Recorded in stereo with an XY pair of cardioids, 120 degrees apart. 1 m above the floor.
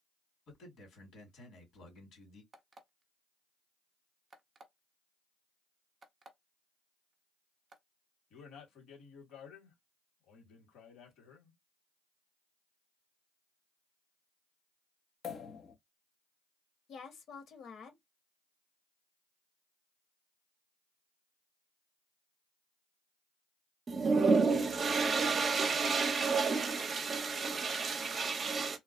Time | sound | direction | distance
0.5 | a man speaking | 60° left | 2 m
2.5 | an alarm clock | 30° right | 1.0 m
8.3 | a man speaking | 60° left | 2 m
15.2 | a pop | 40° left | 0.9 m
16.9 | a woman speaking | 60° left | 1.8 m
23.9 | a toilet flushing | 35° right | 0.7 m